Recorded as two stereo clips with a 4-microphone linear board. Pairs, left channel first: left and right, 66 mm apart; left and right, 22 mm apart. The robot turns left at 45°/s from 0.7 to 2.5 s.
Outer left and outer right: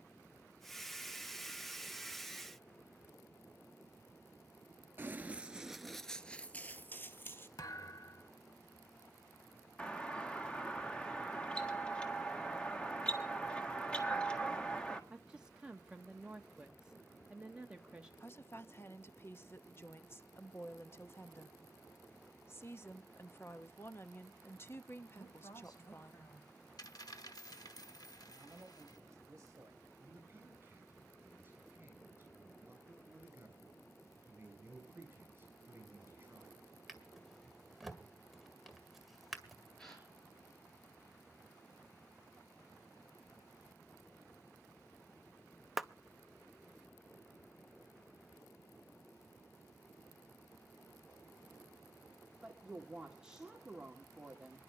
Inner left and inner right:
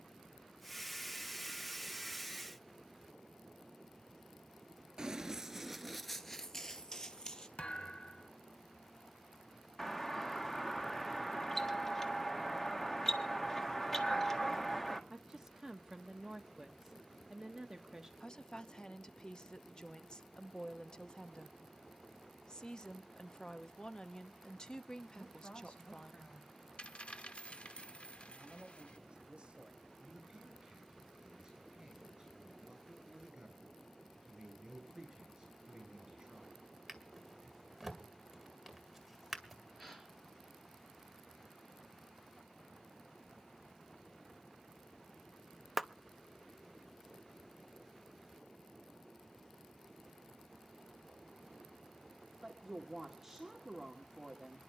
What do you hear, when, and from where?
5.0 s running footsteps: 30° right (ahead or behind), 0.8 m; by 7.5 s 35° left (ahead or behind), 1.4 m
7.6 s a thud: 80° left, 1.0 m
9.8 s a doorbell: 15° left (ahead or behind), 1.6 m
15.1 s a woman speaking: 15° right (ahead or behind), 0.9 m
18.2 s a woman speaking: 40° left (ahead or behind), 0.9 m
25.1 s a woman speaking: 85° left, 6 m
26.8 s a dropped coin: 80° left, 1.0 m
28.3 s a man speaking: 45° right (ahead or behind), 2 m
30.0 s a man speaking: 30° right (ahead or behind), 8.5 m
36.9 s a drawer: centre (ahead or behind), 2.0 m
39.8 s a gasp: 10° left (ahead or behind), 5 m
45.8 s a clap: 5° right (ahead or behind), 0.6 m
52.4 s a woman speaking: 15° right (ahead or behind), 1.8 m